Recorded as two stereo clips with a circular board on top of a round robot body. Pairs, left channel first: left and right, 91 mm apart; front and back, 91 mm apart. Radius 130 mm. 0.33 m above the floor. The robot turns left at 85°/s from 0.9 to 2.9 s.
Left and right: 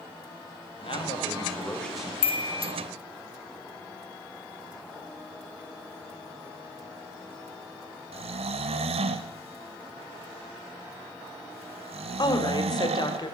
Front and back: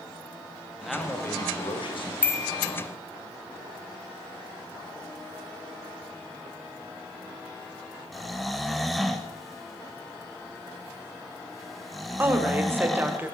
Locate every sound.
0.8 s a man speaking: 90° left, 2.5 m; by 2.1 s 15° right, 2.5 m
2.2 s a chime: 70° left, 1.0 m; by 2.7 s 25° left, 1.0 m
8.1 s snoring: 90° right, 0.9 m
12.2 s a woman speaking: 115° left, 2.5 m